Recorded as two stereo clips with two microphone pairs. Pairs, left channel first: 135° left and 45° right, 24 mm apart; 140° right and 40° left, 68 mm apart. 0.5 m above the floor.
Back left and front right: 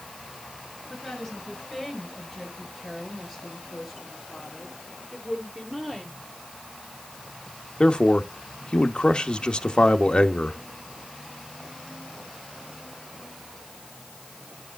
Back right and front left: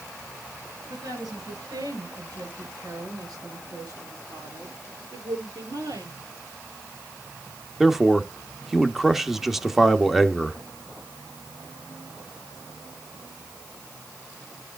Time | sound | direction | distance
0.9 | a woman speaking | 50° left | 7 m
7.8 | a man speaking | 125° left | 1.0 m